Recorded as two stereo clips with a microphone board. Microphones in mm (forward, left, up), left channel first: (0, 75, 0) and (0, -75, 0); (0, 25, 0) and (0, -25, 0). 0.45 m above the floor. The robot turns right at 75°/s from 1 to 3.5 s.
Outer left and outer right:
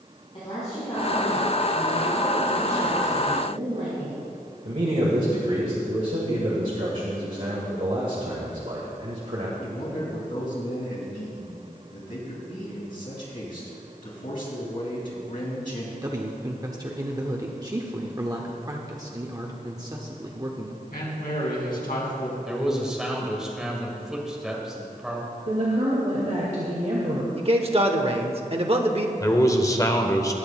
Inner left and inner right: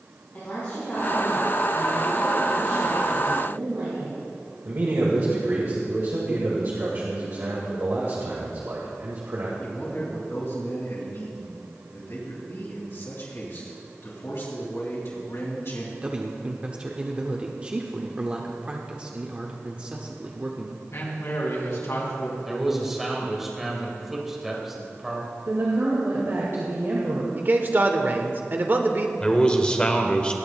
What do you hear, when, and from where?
0.3 s a woman speaking: 40° left, 4 m; by 4.3 s 130° right, 4 m
4.7 s a man speaking: 55° right (ahead or behind), 2.0 m
9.6 s a man speaking: 65° left (ahead or behind), 3 m
16.0 s a man speaking: 25° right (ahead or behind), 0.9 m
20.9 s a man speaking: 75° left (ahead or behind), 3.5 m
22.4 s a man speaking: 5° right (ahead or behind), 2.5 m
25.5 s a woman speaking: 50° right (ahead or behind), 1.9 m
27.4 s a man speaking: 40° right (ahead or behind), 1.0 m
29.2 s a man speaking: 20° left (ahead or behind), 1.1 m